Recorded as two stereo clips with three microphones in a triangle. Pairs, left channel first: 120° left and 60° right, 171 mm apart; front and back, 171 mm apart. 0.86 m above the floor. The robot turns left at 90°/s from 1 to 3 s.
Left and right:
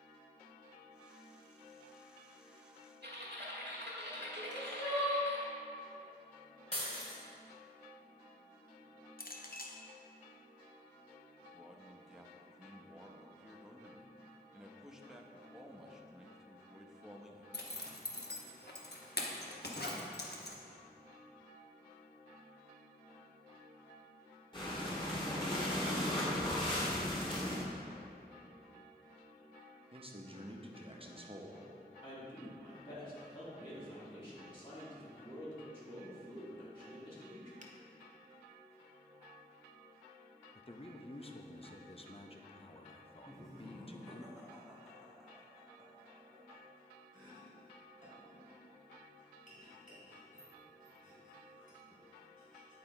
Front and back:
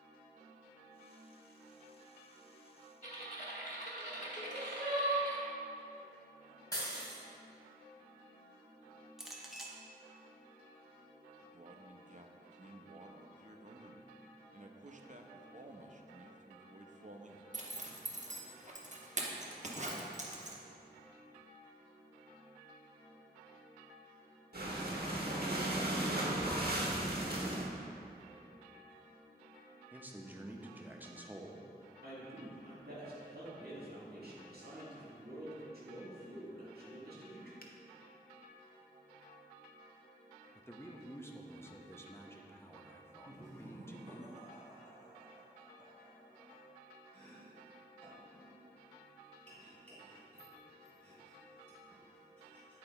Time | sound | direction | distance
3.0 | typing on a keyboard | 45° right | 1.4 m
4.4 | crying | 155° left | 2.5 m
6.7 | breaking glass | 70° left | 1.9 m
9.2 | a clink | 90° left | 0.7 m
11.4 | a man speaking | 145° right | 0.6 m
17.5 | a zipper | 135° left | 0.8 m
24.5 | breathing | straight behind | 1.3 m
29.9 | a man speaking | 105° right | 0.7 m
32.0 | a man speaking | 175° left | 2 m
37.6 | a finger snap | 20° right | 0.7 m
40.5 | a man speaking | 70° left | 0.6 m
43.2 | laughter | 150° right | 1.4 m
47.1 | chopping | 85° left | 2.5 m